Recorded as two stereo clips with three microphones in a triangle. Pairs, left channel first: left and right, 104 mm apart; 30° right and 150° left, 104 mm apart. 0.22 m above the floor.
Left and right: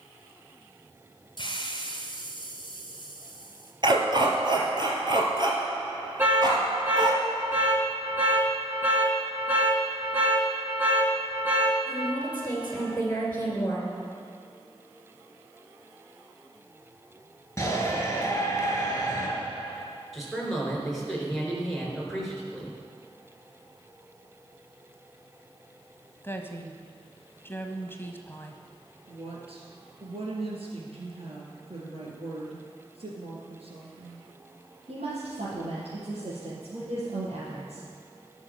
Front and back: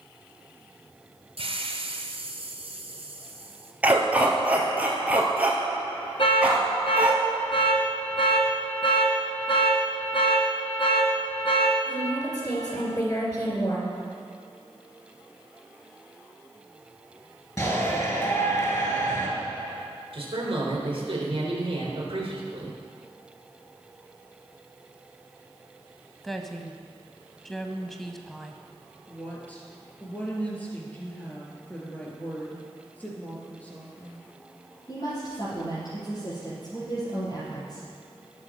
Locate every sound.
1.4 s a hiss: 130° left, 1.5 m
3.8 s a dog barking: 135° right, 2 m
6.2 s an alarm: 20° right, 3.5 m
11.9 s a woman speaking: 20° left, 3.5 m
17.6 s a shout: 30° left, 3.5 m
20.1 s a man speaking: straight behind, 4 m
26.2 s a woman speaking: 55° left, 1.1 m
29.1 s a woman speaking: 105° right, 3.5 m
34.9 s a woman speaking: 80° right, 4 m